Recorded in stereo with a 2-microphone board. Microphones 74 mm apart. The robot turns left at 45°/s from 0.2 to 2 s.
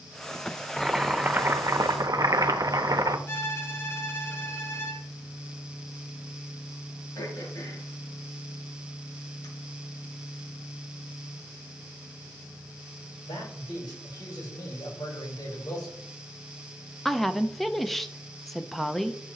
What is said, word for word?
That beast accuses me of murdering David Wilson. I haven't finished, said Polly.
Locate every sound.
0.8 s boiling: straight ahead, 0.7 m; by 3.2 s 55° right, 0.7 m
3.3 s a violin: 35° left (ahead or behind), 1.4 m
7.2 s throat clearing: 60° left (ahead or behind), 3 m
13.2 s a man speaking: 75° left (ahead or behind), 4.5 m
17.1 s a woman speaking: centre (ahead or behind), 0.6 m